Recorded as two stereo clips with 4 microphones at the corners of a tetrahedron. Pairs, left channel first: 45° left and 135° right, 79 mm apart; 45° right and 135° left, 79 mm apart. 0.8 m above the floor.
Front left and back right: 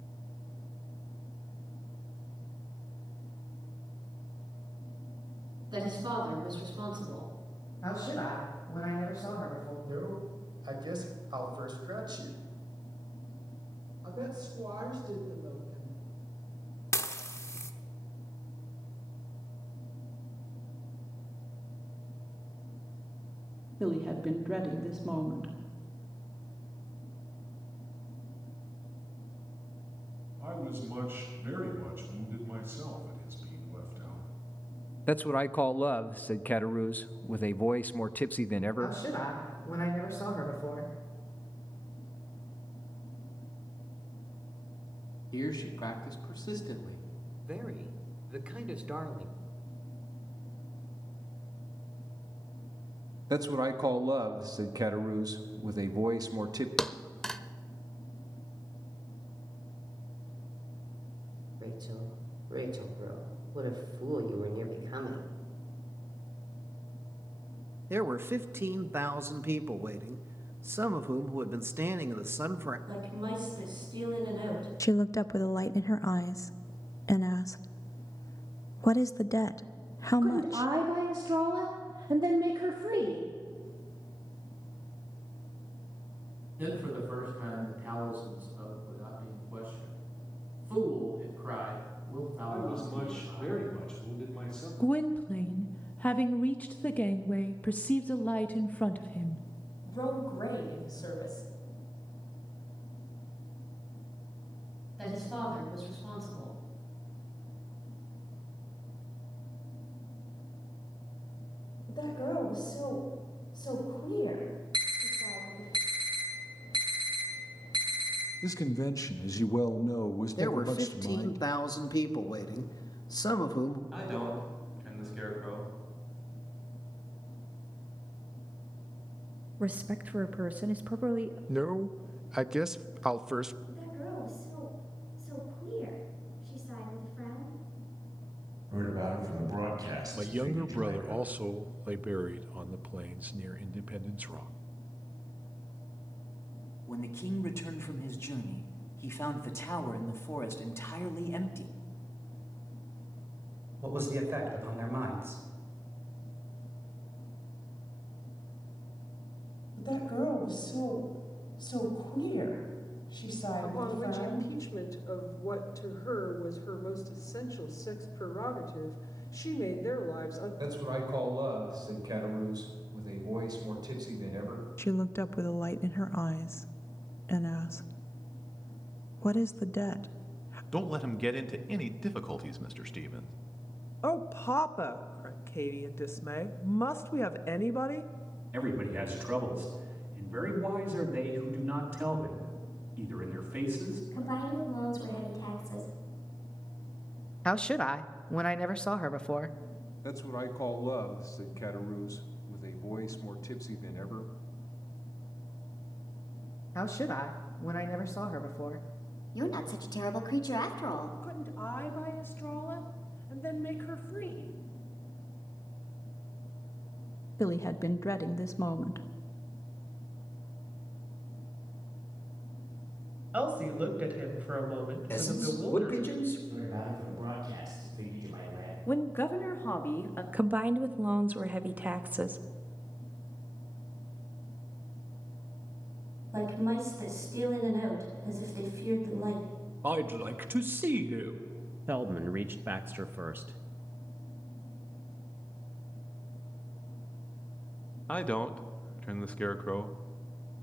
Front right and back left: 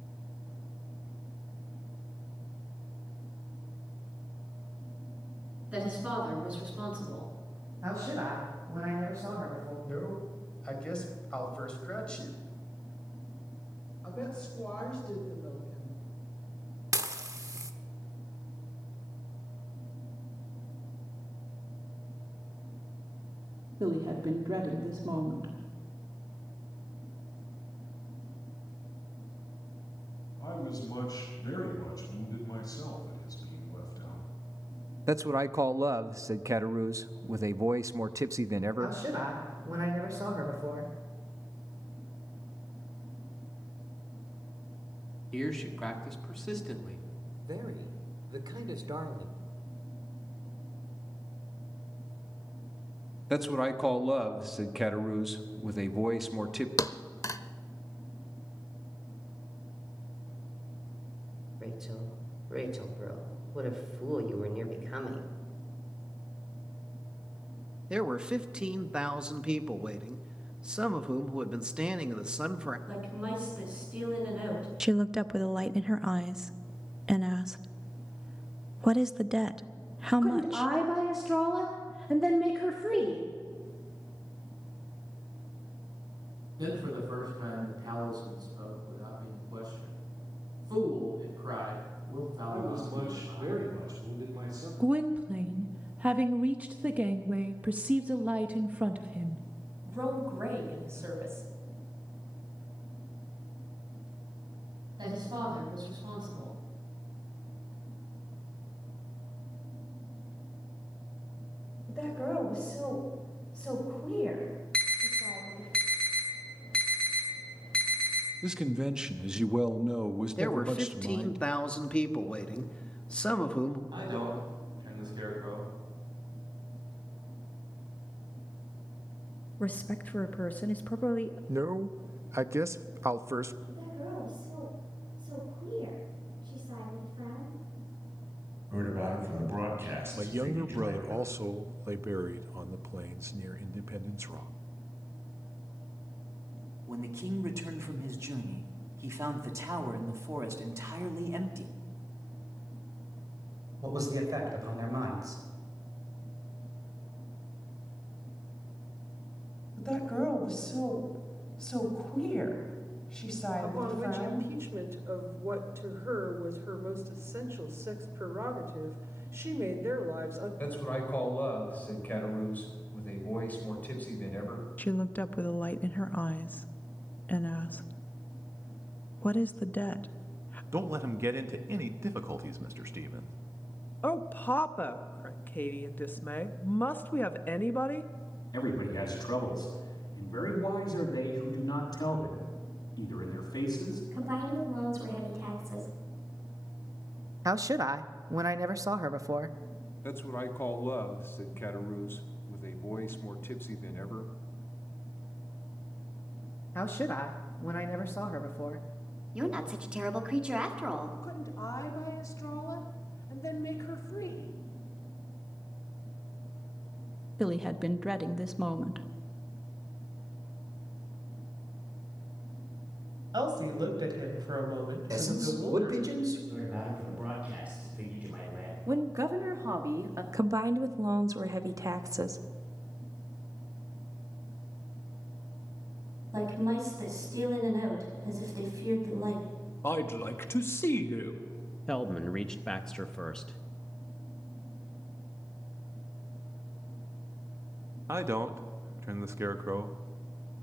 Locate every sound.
5.7 s a woman speaking: 155° right, 9.5 m
7.8 s a man speaking: 90° left, 5 m
9.8 s a man speaking: 120° right, 4 m
14.0 s a woman speaking: 120° right, 3.5 m
16.9 s dishes clattering: 95° left, 1.2 m
23.8 s a woman speaking: 145° left, 1.6 m
30.4 s a man speaking: 75° right, 5 m
35.1 s a man speaking: 105° left, 0.5 m
38.8 s a man speaking: 95° left, 2 m
45.3 s a man speaking: 40° left, 1.8 m
47.5 s a man speaking: 150° left, 1.9 m
53.3 s a man speaking: 140° right, 1.2 m
56.8 s a thud: 35° right, 0.6 m
61.6 s a woman speaking: 140° right, 3 m
67.9 s a man speaking: 160° right, 0.9 m
72.9 s a woman speaking: 150° right, 8 m
74.8 s a woman speaking: 55° left, 0.6 m
80.2 s a woman speaking: 140° right, 1.7 m
86.6 s a man speaking: 155° left, 8.5 m
92.5 s a man speaking: 125° left, 2.5 m
94.8 s a woman speaking: 90° left, 0.7 m
99.8 s a woman speaking: 80° left, 5 m
105.0 s a woman speaking: 135° left, 5 m
111.9 s a woman speaking: 50° left, 3.5 m
114.7 s an alarm: 125° right, 6.5 m
118.4 s a man speaking: 60° left, 1.0 m
120.4 s a man speaking: 25° left, 1.1 m
123.9 s a man speaking: 135° left, 7 m
129.6 s a woman speaking: 85° right, 0.6 m
131.5 s a man speaking: 145° left, 0.6 m
133.7 s a woman speaking: 135° left, 9 m
138.7 s a man speaking: 170° right, 6 m
140.1 s a man speaking: 160° left, 0.7 m
146.9 s a man speaking: 95° left, 1.9 m
153.8 s a man speaking: 170° left, 4.5 m
159.8 s a woman speaking: 35° left, 4 m
163.6 s a woman speaking: 85° left, 2.5 m
170.6 s a man speaking: 110° right, 4.5 m
174.8 s a woman speaking: 5° left, 0.6 m
180.7 s a man speaking: 125° left, 1.0 m
184.0 s a woman speaking: 5° left, 0.7 m
188.5 s a man speaking: 75° right, 6.5 m
194.1 s a woman speaking: 85° left, 7 m
197.4 s a man speaking: 120° left, 0.7 m
200.0 s a man speaking: 10° left, 1.4 m
206.8 s a man speaking: 5° left, 0.8 m
209.3 s a woman speaking: 60° left, 1.8 m
211.2 s a woman speaking: 15° right, 2.5 m
217.4 s a woman speaking: 50° left, 0.9 m
223.3 s a woman speaking: 155° left, 3.5 m
225.1 s a man speaking: 105° left, 3 m
226.5 s a man speaking: 155° right, 3 m
228.9 s a woman speaking: 100° left, 1.5 m
230.3 s a woman speaking: 160° left, 0.9 m
236.3 s a woman speaking: 175° left, 5.5 m
239.8 s a man speaking: 85° right, 1.4 m
241.9 s a man speaking: 115° right, 0.7 m
248.1 s a man speaking: 110° left, 0.9 m